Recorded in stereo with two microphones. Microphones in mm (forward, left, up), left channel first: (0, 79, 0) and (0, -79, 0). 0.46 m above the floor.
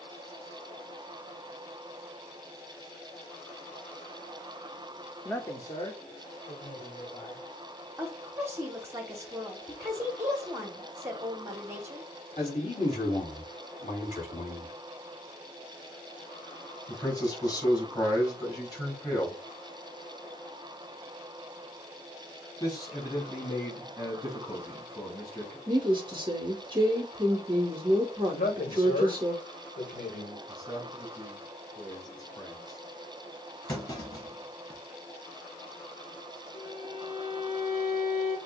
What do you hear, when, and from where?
5.2 s a man speaking: 10° left (ahead or behind), 0.7 m; by 7.5 s 30° left (ahead or behind), 2.5 m
8.0 s a woman speaking: 15° right (ahead or behind), 1.1 m
12.4 s a man speaking: 40° left (ahead or behind), 3 m
16.9 s a man speaking: 25° left (ahead or behind), 3 m
22.6 s a man speaking: 25° left (ahead or behind), 4 m
25.7 s a woman speaking: 30° right (ahead or behind), 0.9 m
28.3 s a man speaking: 60° left (ahead or behind), 1.8 m
30.5 s a man speaking: 25° left (ahead or behind), 4 m
33.7 s a clunk: 25° left (ahead or behind), 4 m
36.5 s a violin: 35° left (ahead or behind), 3.5 m